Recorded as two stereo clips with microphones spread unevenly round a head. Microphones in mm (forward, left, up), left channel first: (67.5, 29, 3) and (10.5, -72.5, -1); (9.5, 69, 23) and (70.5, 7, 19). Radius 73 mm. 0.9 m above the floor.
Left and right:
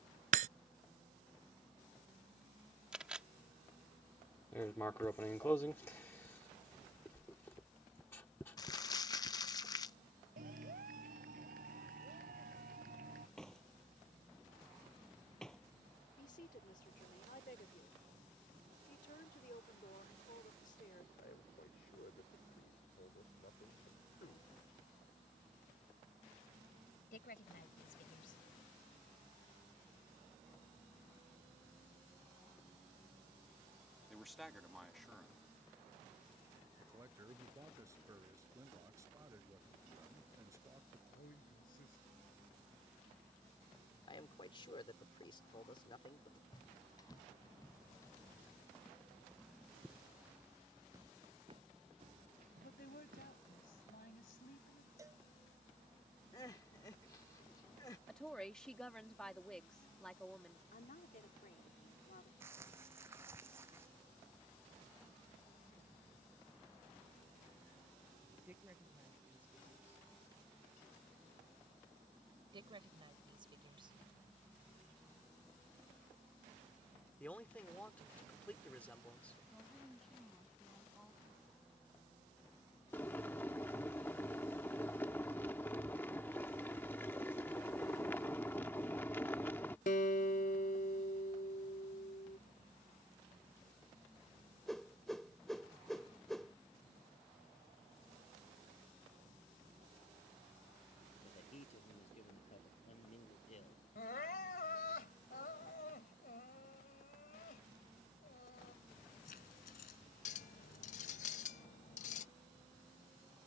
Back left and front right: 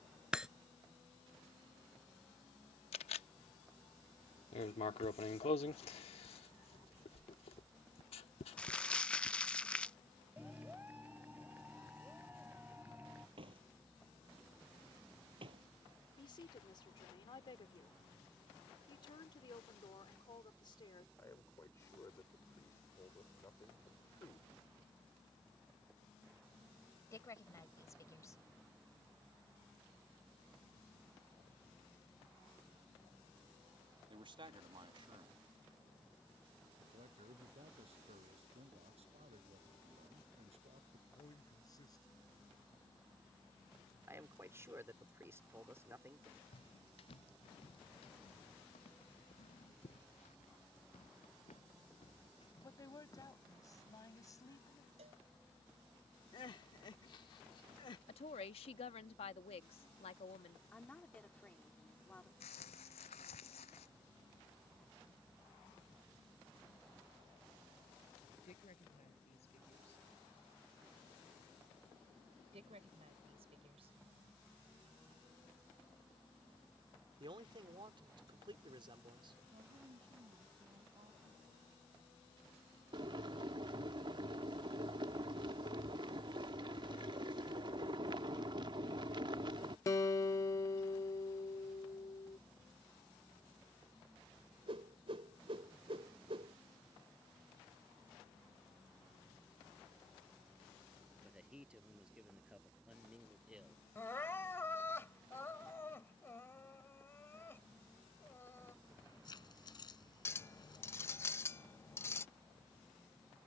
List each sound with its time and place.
0.3 s breaking glass: 130° right
2.9 s a camera shutter: 155° left
4.5 s writing: 135° left
8.6 s crumpling: 65° left
10.4 s a clap: 125° right
13.4 s a door slam: 25° right
16.2 s a woman speaking: 105° left
21.2 s a man speaking: 80° left
27.1 s a woman speaking: 80° left
34.1 s a man speaking: 30° right
36.8 s a man speaking: 55° right
41.1 s a man speaking: 90° left
44.1 s a man speaking: 15° left
46.5 s footsteps: 125° left; by 53.3 s 150° right
52.6 s a woman speaking: 85° left
55.0 s a cowbell: 55° right
56.3 s crying: 120° left
58.1 s a woman speaking: 145° left
60.7 s a woman speaking: 60° left
62.4 s crumpling: 165° left
68.5 s a woman speaking: 160° left
72.5 s a woman speaking: 70° right
77.2 s a man speaking: 15° right
79.5 s a woman speaking: 25° right
82.9 s boiling: 10° right
89.9 s a guitar: 85° left
94.7 s a whoosh: 25° right
101.2 s a man speaking: 35° left
104.0 s crying: 70° left
108.8 s keys jangling: 100° left
110.2 s a clink: 75° left